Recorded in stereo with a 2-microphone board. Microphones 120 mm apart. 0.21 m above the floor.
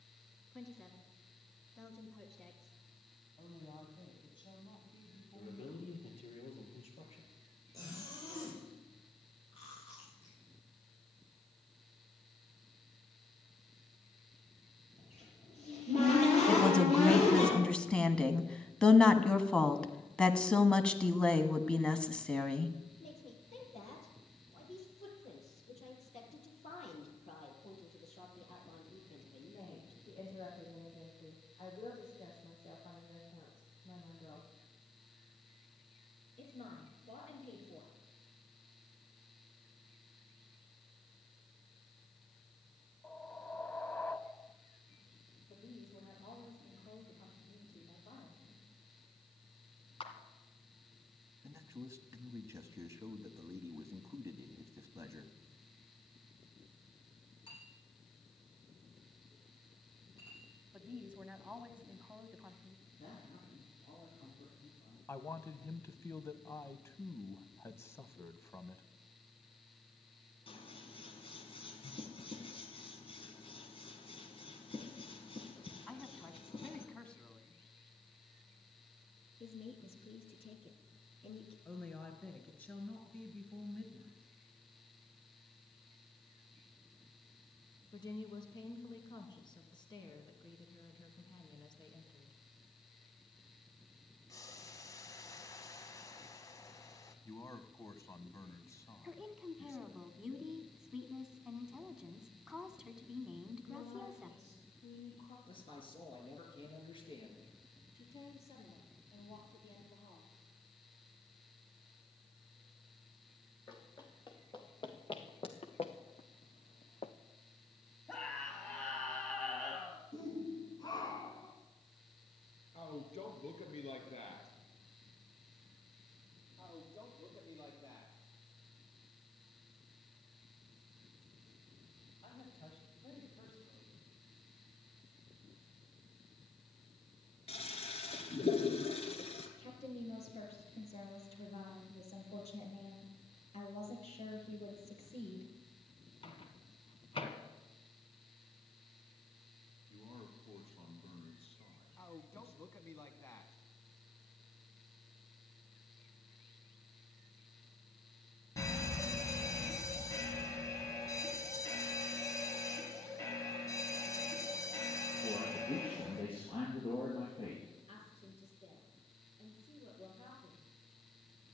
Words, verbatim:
twenty-seven. Belgian poached eggs. Only I think it shall not be before the building materials and construction. It was a great misunderstanding, though not your fault, that so much delay would be necessary. Makes me think that. Why, these footprints, which I expected to find, he cried, pointing to the sharply outlined blueprint of a new Nay, she interrupted energetically. I will distress myself on your account, my my girl. It's mine, bought and paid for. The leads will have always been closed upon community by Barnaby. The naturalist's angry gesture showed that the lady was included in his displeasure. But these were not always imposed upon him. I wanted him to feel that I, too, had suffered from it. I have charged very cursorily. His mate was pleased to take it, and you... Only I beg it shall not be before midnight. Virginia was painfully conscious of the stare that greeted her and her companion as they entered. You are, of course, on Bernard's side. Her incomparable beauty, sweetness, and intelligence caused her to be named Graciosa. Promise my soul I never can understand it. She turned suddenly and walked to the end of the hall. Oh, don't look at me like that. Oh, don't look at me like that. I have touched very cursorily. Captain Nemo's first concern was to revive this unfortunate man. I wasn't sure he would succeed. You are, of course, on Bernard's side. Oh, don't look at me like that. For a prediction, they slammed the door in my face. Ask him to stay, and see what will happen.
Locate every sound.
0.5 s a woman speaking: 15° left (ahead or behind), 2 m
3.4 s a woman speaking: 45° left (ahead or behind), 5 m
5.3 s a man speaking: 65° left (ahead or behind), 4.5 m
7.7 s a zipper: 30° left (ahead or behind), 8 m
9.5 s chewing: 50° left (ahead or behind), 7.5 m
15.0 s a cupboard door: 70° left (ahead or behind), 6.5 m
16.5 s a woman speaking: 10° left (ahead or behind), 1.2 m
23.0 s a woman speaking: 70° left (ahead or behind), 5.5 m
29.4 s a woman speaking: 80° left, 8 m
36.4 s a woman speaking: 70° left (ahead or behind), 4 m
43.0 s a whoosh: 15° left (ahead or behind), 0.6 m
45.5 s a woman speaking: 60° left (ahead or behind), 6.5 m
50.0 s a clap: 50° left (ahead or behind), 2 m
51.4 s a man speaking: 25° right (ahead or behind), 1.1 m
57.5 s a clink: 50° left (ahead or behind), 5.5 m
60.7 s a woman speaking: 10° right (ahead or behind), 1.3 m
62.9 s a man speaking: 75° left (ahead or behind), 9.5 m
65.1 s a man speaking: 20° left (ahead or behind), 1.0 m
70.5 s scissors: 50° left (ahead or behind), 2.5 m
75.9 s a man speaking: 10° left (ahead or behind), 1.8 m
79.4 s a woman speaking: 55° left (ahead or behind), 2 m
81.7 s a woman speaking: 15° left (ahead or behind), 2.5 m
87.9 s a woman speaking: 40° left (ahead or behind), 3 m
94.3 s boiling: 30° left (ahead or behind), 1.1 m
97.2 s a man speaking: 25° left (ahead or behind), 1.2 m
99.0 s a woman speaking: 5° right (ahead or behind), 1.5 m
103.7 s a woman speaking: 70° left (ahead or behind), 8.5 m
105.5 s a man speaking: 50° left (ahead or behind), 4 m
107.9 s a woman speaking: 50° left (ahead or behind), 4 m
113.7 s running footsteps: 35° left (ahead or behind), 4 m; by 117.1 s 55° left (ahead or behind), 1.2 m
118.1 s a scream: 15° left (ahead or behind), 4 m
120.1 s a shout: 35° left (ahead or behind), 2.5 m
122.7 s a man speaking: 65° left (ahead or behind), 4 m
126.6 s a man speaking: 35° left (ahead or behind), 4 m
132.2 s a man speaking: 50° left (ahead or behind), 6.5 m
137.5 s a toilet flushing: 60° left (ahead or behind), 2.5 m
139.6 s a woman speaking: 65° left (ahead or behind), 4.5 m
146.2 s a microwave: 55° left (ahead or behind), 1.8 m
149.9 s a man speaking: 60° left (ahead or behind), 2.5 m
152.0 s a man speaking: 20° left (ahead or behind), 1.9 m
158.6 s a fire alarm: 25° left (ahead or behind), 2.5 m
165.2 s a man speaking: 50° left (ahead or behind), 4.5 m
167.9 s a woman speaking: 60° left (ahead or behind), 5 m